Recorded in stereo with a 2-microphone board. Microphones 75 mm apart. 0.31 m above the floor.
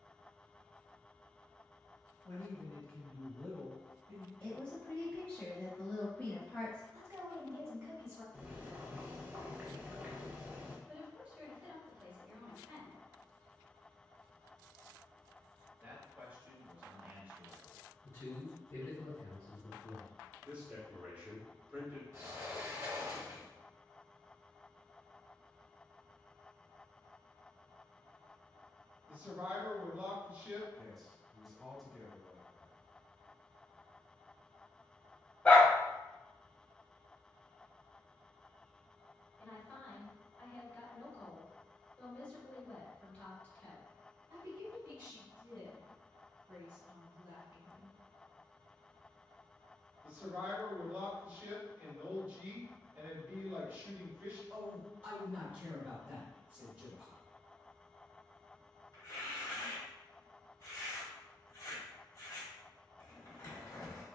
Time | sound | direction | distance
2.2 | a man speaking | 30° left (ahead or behind) | 1.7 m
4.4 | a woman speaking | 15° left (ahead or behind) | 0.9 m
6.9 | a woman speaking | 35° right (ahead or behind) | 1.2 m
8.3 | boiling | 20° right (ahead or behind) | 0.8 m
10.9 | a woman speaking | 15° right (ahead or behind) | 1.2 m
15.8 | a man speaking | 25° right (ahead or behind) | 1.0 m
18.0 | a man speaking | 40° left (ahead or behind) | 1.7 m
20.4 | a man speaking | 20° right (ahead or behind) | 1.4 m
22.1 | a sliding door | 40° right (ahead or behind) | 1.3 m
29.1 | a woman speaking | 20° right (ahead or behind) | 0.9 m
30.8 | a man speaking | centre (ahead or behind) | 1.1 m
35.5 | a dog barking | 15° left (ahead or behind) | 0.7 m
39.4 | a woman speaking | 20° left (ahead or behind) | 1.2 m
44.3 | a woman speaking | 30° right (ahead or behind) | 1.5 m
50.0 | a woman speaking | 20° right (ahead or behind) | 1.4 m
54.5 | a man speaking | 25° right (ahead or behind) | 0.9 m
58.9 | tearing paper | 45° left (ahead or behind) | 1.3 m